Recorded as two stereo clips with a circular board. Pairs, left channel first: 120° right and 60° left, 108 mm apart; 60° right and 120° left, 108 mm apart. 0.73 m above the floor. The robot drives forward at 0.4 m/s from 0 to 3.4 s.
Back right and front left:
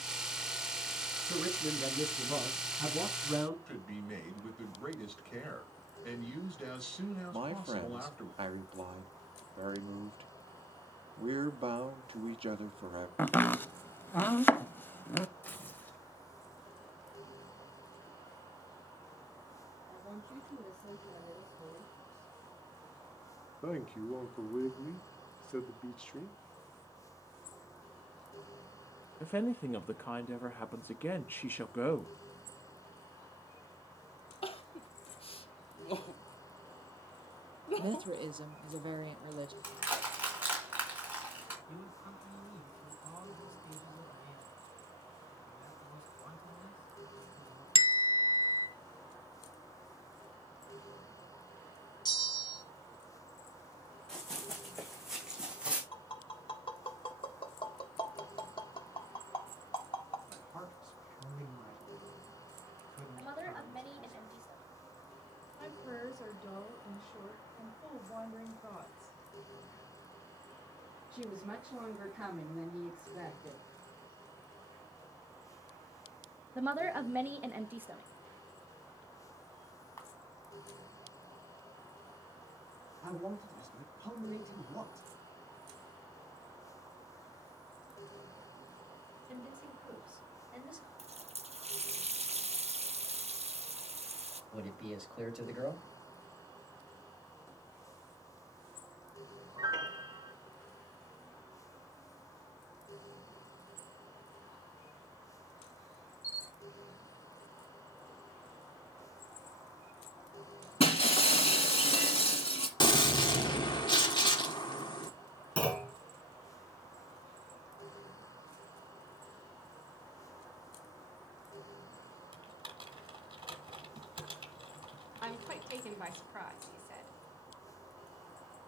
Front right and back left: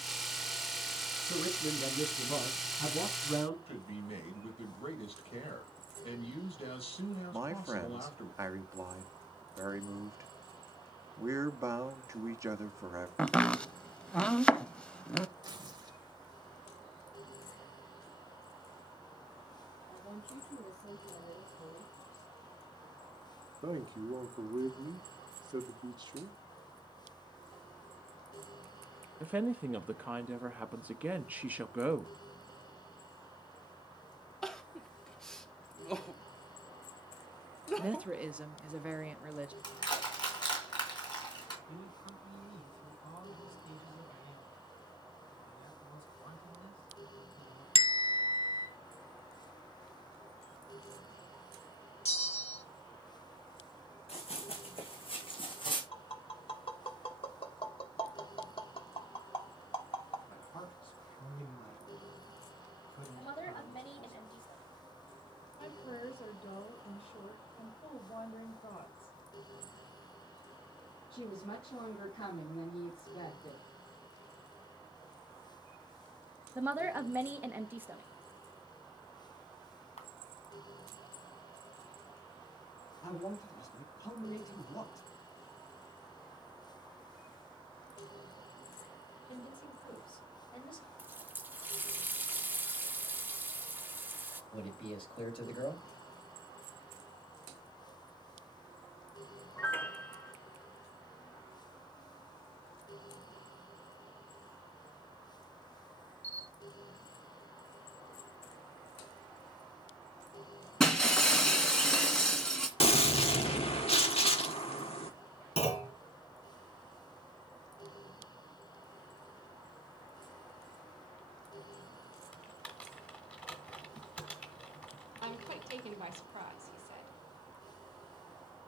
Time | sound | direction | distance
1.2 | a man speaking | 5° right | 7 m
3.7 | a man speaking | 35° right | 3 m
7.3 | a man speaking | 65° left | 0.9 m
13.2 | chopping | 120° right | 0.5 m
15.4 | tearing paper | 170° left | 1.3 m
19.9 | a woman speaking | straight ahead | 5.5 m
23.6 | a man speaking | 160° left | 1.1 m
29.2 | a woman speaking | 175° right | 0.7 m
34.4 | crying | 145° right | 0.8 m
37.8 | a woman speaking | 45° left | 0.6 m
39.6 | crushing | 10° right | 4 m
41.7 | a man speaking | 15° right | 7.5 m
47.8 | a bell | 85° right | 1.6 m
52.0 | a bell | 70° right | 2.0 m
54.1 | running footsteps | 35° right | 3.5 m
55.9 | tapping | 90° right | 1.5 m
60.3 | a man speaking | 20° right | 7.5 m
63.1 | a woman speaking | 20° right | 4 m
65.6 | a woman speaking | 30° right | 3.5 m
71.1 | a woman speaking | 25° right | 6.5 m
76.5 | a woman speaking | 90° left | 0.9 m
80.0 | a camera shutter | 55° right | 3 m
83.0 | a man speaking | 5° right | 6 m
89.3 | a woman speaking | 20° right | 5 m
91.0 | a running tap | 50° left | 0.7 m
94.5 | a man speaking | 25° right | 4.5 m
99.6 | a piano | 10° left | 0.7 m
106.2 | a camera shutter | 55° right | 2.5 m
110.8 | breaking glass | 145° right | 2 m
112.8 | a gunshot | 80° right | 1.5 m
115.6 | a clunk | 40° right | 2 m
122.3 | typing on a keyboard | 20° left | 1.9 m
125.2 | a woman speaking | 130° left | 2 m